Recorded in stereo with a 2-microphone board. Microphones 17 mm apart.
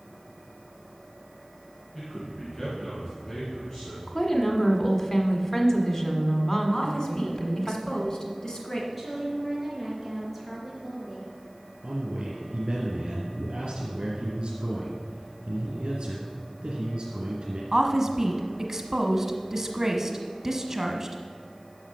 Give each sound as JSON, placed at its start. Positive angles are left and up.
{"t": 1.9, "sound": "a man speaking", "side_deg": 25, "distance_m": 3.0}
{"t": 4.1, "sound": "a woman speaking", "side_deg": 30, "distance_m": 1.5}
{"t": 6.7, "sound": "a woman speaking", "side_deg": 35, "distance_m": 2.0}
{"t": 8.9, "sound": "a woman speaking", "side_deg": -5, "distance_m": 4.0}
{"t": 11.8, "sound": "a man speaking", "side_deg": -55, "distance_m": 3.0}
{"t": 17.7, "sound": "a woman speaking", "side_deg": -25, "distance_m": 1.2}